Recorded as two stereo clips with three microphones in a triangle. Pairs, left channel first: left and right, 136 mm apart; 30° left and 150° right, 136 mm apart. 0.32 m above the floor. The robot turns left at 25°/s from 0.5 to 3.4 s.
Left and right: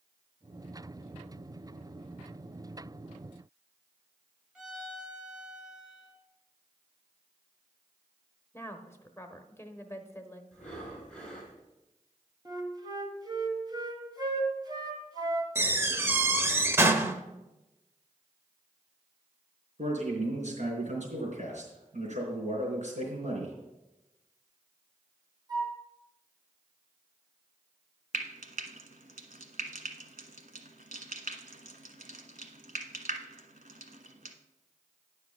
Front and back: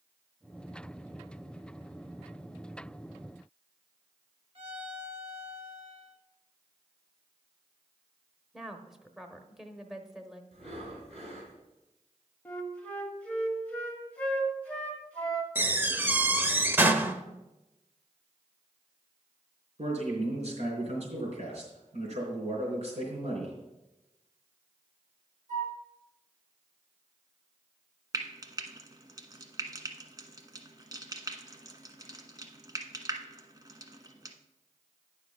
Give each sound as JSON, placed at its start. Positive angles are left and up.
{"t": 4.5, "sound": "a violin", "azimuth_deg": -170, "distance_m": 1.4}
{"t": 8.5, "sound": "a woman speaking", "azimuth_deg": 125, "distance_m": 0.9}
{"t": 10.5, "sound": "breathing", "azimuth_deg": 170, "distance_m": 3.0}
{"t": 12.4, "sound": "a flute", "azimuth_deg": -45, "distance_m": 1.3}
{"t": 15.6, "sound": "a door slam", "azimuth_deg": -110, "distance_m": 0.7}
{"t": 19.8, "sound": "a man speaking", "azimuth_deg": -115, "distance_m": 4.0}
{"t": 25.5, "sound": "a flute", "azimuth_deg": -150, "distance_m": 3.5}
{"t": 28.1, "sound": "frying", "azimuth_deg": -90, "distance_m": 1.1}